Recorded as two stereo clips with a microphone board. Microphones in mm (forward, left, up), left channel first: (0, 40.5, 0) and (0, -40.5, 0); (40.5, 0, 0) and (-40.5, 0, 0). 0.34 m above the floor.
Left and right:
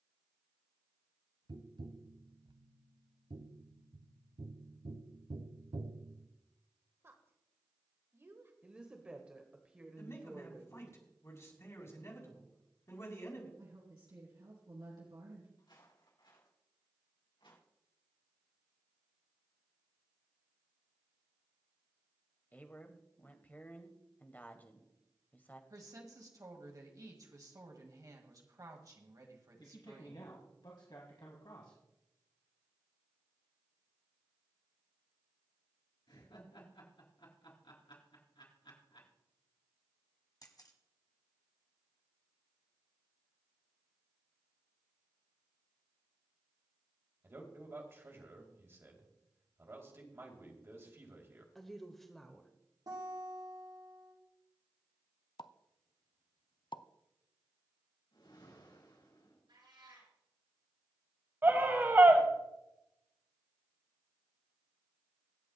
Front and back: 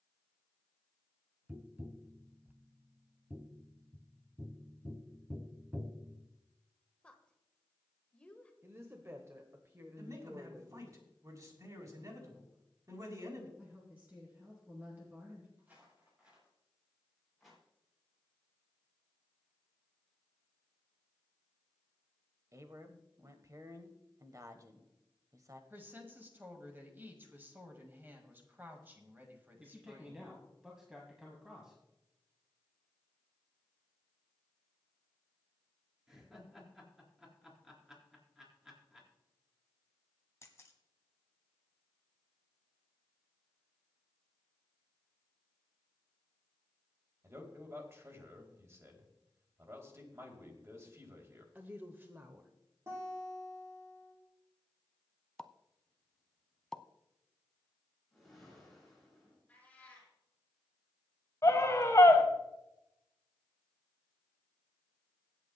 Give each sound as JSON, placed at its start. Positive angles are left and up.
{"t": 1.5, "sound": "tapping", "azimuth_deg": -110, "distance_m": 0.7}
{"t": 7.0, "sound": "a woman speaking", "azimuth_deg": -65, "distance_m": 1.3}
{"t": 8.6, "sound": "a woman speaking", "azimuth_deg": -155, "distance_m": 1.0}
{"t": 10.0, "sound": "a man speaking", "azimuth_deg": 140, "distance_m": 3.0}
{"t": 13.6, "sound": "a woman speaking", "azimuth_deg": -110, "distance_m": 2.5}
{"t": 15.6, "sound": "footsteps", "azimuth_deg": 115, "distance_m": 6.0}
{"t": 22.5, "sound": "a man speaking", "azimuth_deg": 150, "distance_m": 1.2}
{"t": 25.7, "sound": "a woman speaking", "azimuth_deg": -120, "distance_m": 1.8}
{"t": 29.6, "sound": "a man speaking", "azimuth_deg": 100, "distance_m": 1.9}
{"t": 36.1, "sound": "laughter", "azimuth_deg": 95, "distance_m": 4.5}
{"t": 40.4, "sound": "a camera shutter", "azimuth_deg": 55, "distance_m": 1.4}
{"t": 47.2, "sound": "a man speaking", "azimuth_deg": -135, "distance_m": 2.0}
{"t": 51.5, "sound": "a woman speaking", "azimuth_deg": 175, "distance_m": 0.9}
{"t": 52.9, "sound": "a guitar", "azimuth_deg": -120, "distance_m": 6.5}
{"t": 55.4, "sound": "a pop", "azimuth_deg": 85, "distance_m": 0.5}
{"t": 58.1, "sound": "a whoosh", "azimuth_deg": 90, "distance_m": 5.5}
{"t": 59.5, "sound": "a cat meowing", "azimuth_deg": -70, "distance_m": 6.5}
{"t": 61.4, "sound": "a scream", "azimuth_deg": -35, "distance_m": 1.8}